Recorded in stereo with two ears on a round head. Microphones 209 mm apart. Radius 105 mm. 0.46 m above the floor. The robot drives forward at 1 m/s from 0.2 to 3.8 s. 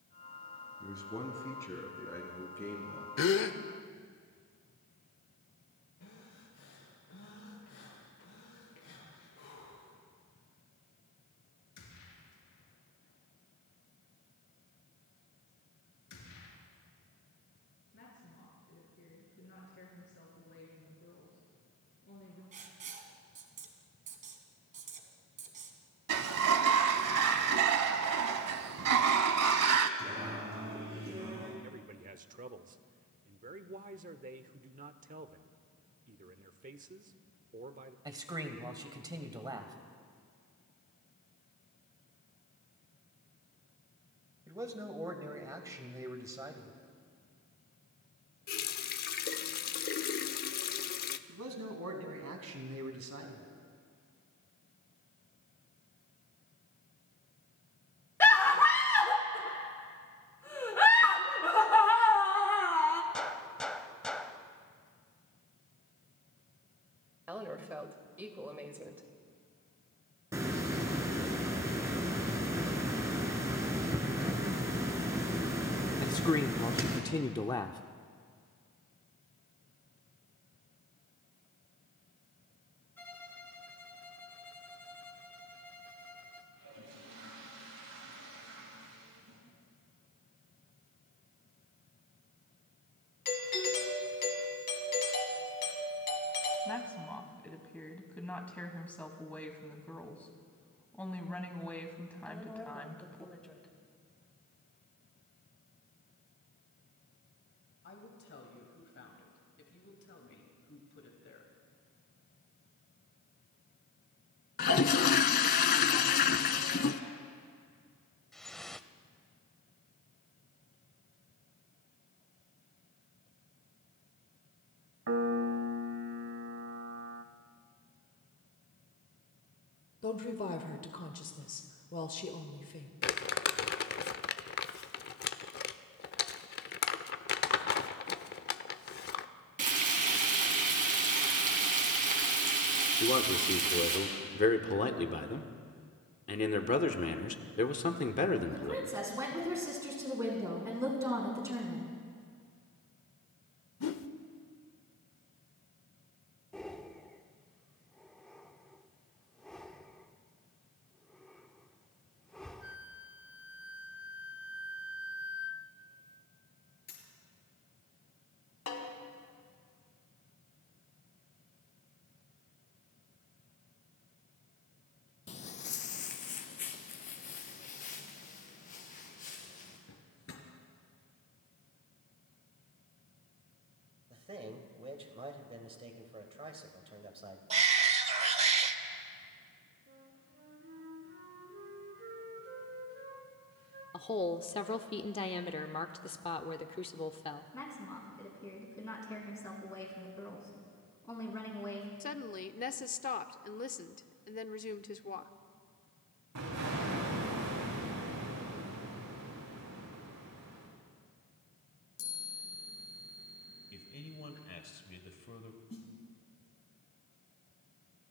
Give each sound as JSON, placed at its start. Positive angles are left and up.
{"t": 0.8, "sound": "a man speaking", "side_deg": 15, "distance_m": 3.0}
{"t": 3.2, "sound": "a gasp", "side_deg": 60, "distance_m": 0.9}
{"t": 6.0, "sound": "breathing", "side_deg": 70, "distance_m": 8.0}
{"t": 11.8, "sound": "a gunshot", "side_deg": 80, "distance_m": 8.5}
{"t": 17.9, "sound": "a woman speaking", "side_deg": 50, "distance_m": 6.5}
{"t": 22.5, "sound": "writing", "side_deg": -35, "distance_m": 2.5}
{"t": 26.1, "sound": "a sliding door", "side_deg": -75, "distance_m": 1.1}
{"t": 30.0, "sound": "singing", "side_deg": -30, "distance_m": 7.5}
{"t": 31.6, "sound": "a man speaking", "side_deg": -35, "distance_m": 1.1}
{"t": 38.0, "sound": "a man speaking", "side_deg": -15, "distance_m": 2.0}
{"t": 44.5, "sound": "a man speaking", "side_deg": -15, "distance_m": 2.5}
{"t": 48.5, "sound": "a running tap", "side_deg": 40, "distance_m": 0.8}
{"t": 51.3, "sound": "a man speaking", "side_deg": -70, "distance_m": 3.5}
{"t": 58.2, "sound": "a scream", "side_deg": 10, "distance_m": 1.0}
{"t": 63.1, "sound": "a gunshot", "side_deg": 5, "distance_m": 1.2}
{"t": 67.3, "sound": "a woman speaking", "side_deg": -10, "distance_m": 2.5}
{"t": 70.3, "sound": "a hiss", "side_deg": -15, "distance_m": 2.5}
{"t": 76.0, "sound": "a man speaking", "side_deg": 15, "distance_m": 0.7}
{"t": 83.0, "sound": "a violin", "side_deg": 10, "distance_m": 2.0}
{"t": 86.5, "sound": "a toilet flushing", "side_deg": -80, "distance_m": 9.0}
{"t": 93.2, "sound": "a doorbell", "side_deg": 45, "distance_m": 4.0}
{"t": 96.7, "sound": "a woman speaking", "side_deg": 5, "distance_m": 3.0}
{"t": 102.2, "sound": "a woman speaking", "side_deg": 5, "distance_m": 3.0}
{"t": 107.8, "sound": "a woman speaking", "side_deg": 50, "distance_m": 3.0}
{"t": 114.6, "sound": "a toilet flushing", "side_deg": 40, "distance_m": 0.8}
{"t": 118.3, "sound": "dripping", "side_deg": 0, "distance_m": 0.7}
{"t": 125.1, "sound": "a piano", "side_deg": -60, "distance_m": 1.2}
{"t": 130.0, "sound": "a woman speaking", "side_deg": 35, "distance_m": 1.5}
{"t": 133.0, "sound": "crumpling", "side_deg": 45, "distance_m": 0.8}
{"t": 139.6, "sound": "frying", "side_deg": -35, "distance_m": 4.0}
{"t": 143.0, "sound": "a man speaking", "side_deg": 35, "distance_m": 1.4}
{"t": 148.5, "sound": "a woman speaking", "side_deg": -15, "distance_m": 5.0}
{"t": 153.8, "sound": "a whoosh", "side_deg": 60, "distance_m": 0.9}
{"t": 156.5, "sound": "breathing", "side_deg": 5, "distance_m": 1.0}
{"t": 162.6, "sound": "a flute", "side_deg": -5, "distance_m": 1.0}
{"t": 166.9, "sound": "a dropped coin", "side_deg": 45, "distance_m": 4.5}
{"t": 168.7, "sound": "a snare drum", "side_deg": 70, "distance_m": 4.5}
{"t": 175.3, "sound": "footsteps", "side_deg": 30, "distance_m": 0.7}
{"t": 179.9, "sound": "a drawer", "side_deg": 65, "distance_m": 3.5}
{"t": 184.1, "sound": "a man speaking", "side_deg": -25, "distance_m": 2.5}
{"t": 187.5, "sound": "a shout", "side_deg": -30, "distance_m": 1.2}
{"t": 189.9, "sound": "a flute", "side_deg": -50, "distance_m": 5.0}
{"t": 193.9, "sound": "a woman speaking", "side_deg": 25, "distance_m": 0.8}
{"t": 197.5, "sound": "a woman speaking", "side_deg": 15, "distance_m": 6.0}
{"t": 202.0, "sound": "a woman speaking", "side_deg": 35, "distance_m": 0.8}
{"t": 206.3, "sound": "an explosion", "side_deg": -80, "distance_m": 8.5}
{"t": 212.0, "sound": "a chime", "side_deg": 45, "distance_m": 3.5}
{"t": 213.7, "sound": "a man speaking", "side_deg": 40, "distance_m": 1.8}
{"t": 215.7, "sound": "a snare drum", "side_deg": 25, "distance_m": 4.0}